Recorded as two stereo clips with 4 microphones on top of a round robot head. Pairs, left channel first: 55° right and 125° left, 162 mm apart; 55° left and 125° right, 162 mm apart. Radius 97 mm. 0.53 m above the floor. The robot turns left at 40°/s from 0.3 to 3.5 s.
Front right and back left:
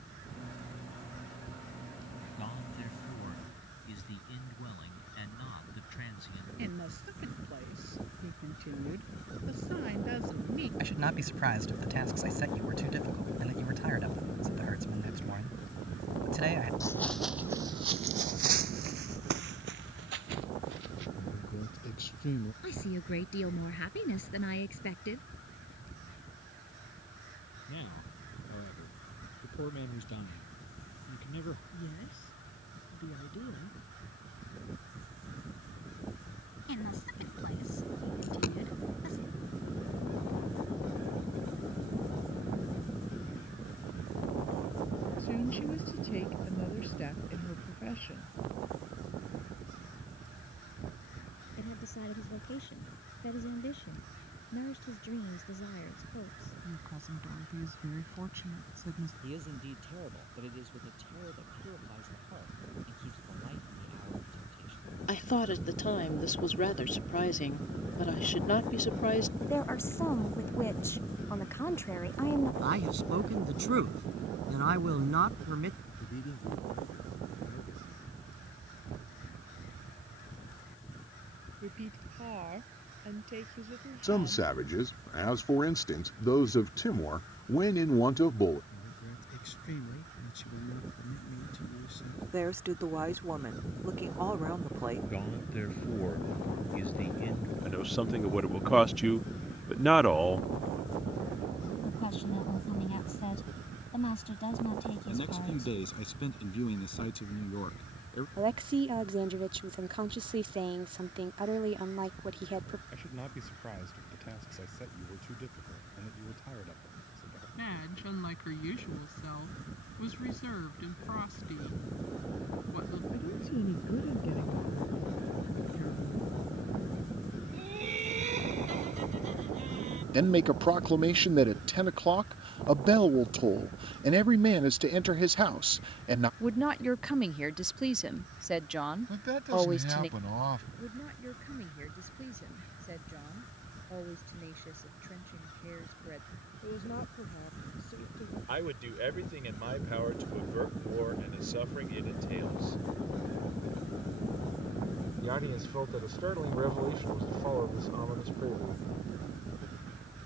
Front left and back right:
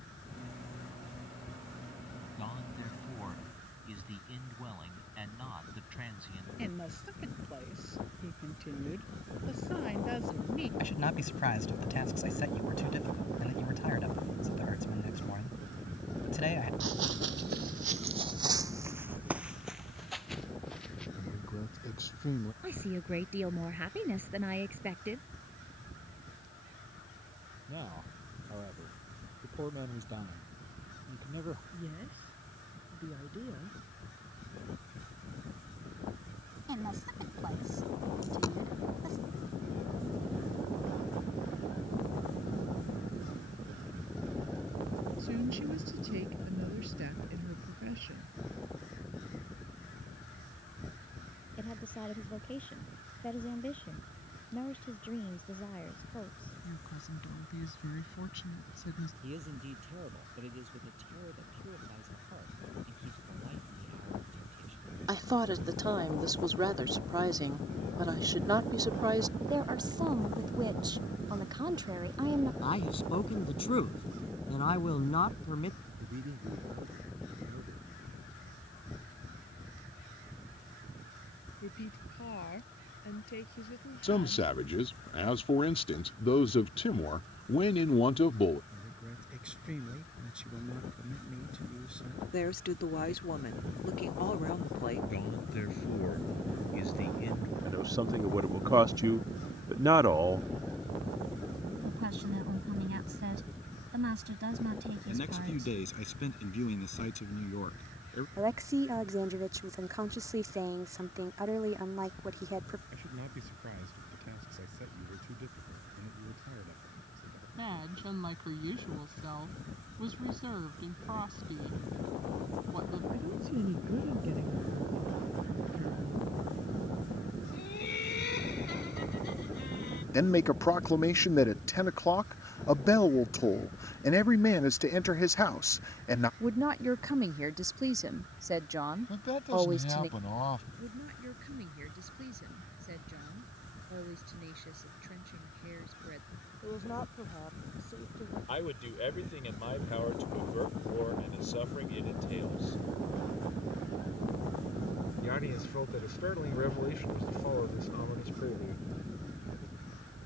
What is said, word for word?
God, therefore, is the indwelling and not the transient. In the second place, he continued, the sign doesn't mean... I should not be surprised if the tasks I set you were too difficult, and that you were tired of them, said the herdsman next morning. But today I... I regret extremely... I see a great deal more happiness than I expected. Now, however, the poor man was dying. You can never... Yes, the idea. In the second place, he continued, the... Soon she was to take another step in her profession. It had decided his vocation, fed his ambition, nourished his dreams, desires, hopes. Your cousin Dorothy is very fortunate, said Mister He is indeed terrible, but it is with a terror that purifies the heart and keeps the life in the hour of temptation. I thought at the time this was rather surprising, but I should not be surprised. There are some with which, on the contrary, I am not... I have spoken the truth, and I will not permit... The beating grew louder and louder. Repeat car and take his little hand. Some savages, as for instance those of Timor, when in want of bullets. I regret extremely that you will not permit me to use such... There stood the wise woman, looking all round the place. God, therefore, is the end... I know something of what it will cost you, but not all. The questioner on coming out said, the master does not take his The next cards. few days I spent in viewing the sights of New York. Alexei Alexandrovich was unconsciously saying something utterly unlike what he had prepared. I should not be surprised if the tasks I set you were too difficult, and that you were tired of them, said the... Madge, unlike her usual self, was reserved and frosty. What little... I don't see any good in getting up early, cried Caroline. And make a proclamation that at ten o'clock a bell will toll, and every man is to enter his house, and not... Would not your coming here displease him, said John. But that doesn't always happen often. Would not your coming here displease him, said John, always tenacious of trenching a hair's breadth. It was not, perhaps, safe to... I would do everything in my power to avert war and the suffering it entails. The audience felt that a startling revelation was to follow this ominous prelude.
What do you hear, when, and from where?
2.4 s a man speaking: straight ahead; by 6.5 s 45° right
6.6 s a woman speaking: 145° left
10.8 s a man speaking: 100° left
16.8 s running footsteps: 125° right; by 21.1 s 140° left
21.2 s a man speaking: 20° right
22.6 s a woman speaking: 50° right
27.7 s a man speaking: 55° right
31.7 s a woman speaking: 45° right
36.7 s a woman speaking: 60° right
38.2 s a dropped coin: 15° right
45.2 s a woman speaking: 135° right
51.6 s a woman speaking: 30° right
56.6 s a woman speaking: 50° left
59.2 s a man speaking: straight behind
65.1 s a woman speaking: 65° right
69.4 s a woman speaking: 110° right
72.6 s a man speaking: 110° left
75.9 s a man speaking: 95° right
81.6 s a woman speaking: 80° left
84.0 s a man speaking: 10° left
88.7 s a man speaking: 45° right
92.3 s a woman speaking: 55° left
95.1 s a man speaking: 30° left
97.7 s a man speaking: 145° right
101.8 s a woman speaking: 110° right
105.1 s a man speaking: 5° left
108.4 s a woman speaking: 170° left
112.9 s a man speaking: 145° right
117.6 s a woman speaking: 65° right
123.1 s a woman speaking: 90° right
127.5 s laughter: 80° left
130.1 s a man speaking: 110° left
136.4 s a woman speaking: 155° right
139.1 s a man speaking: 110° left
140.8 s a woman speaking: 155° right
146.6 s a woman speaking: 20° right
148.5 s a man speaking: 100° left
155.2 s a man speaking: 65° left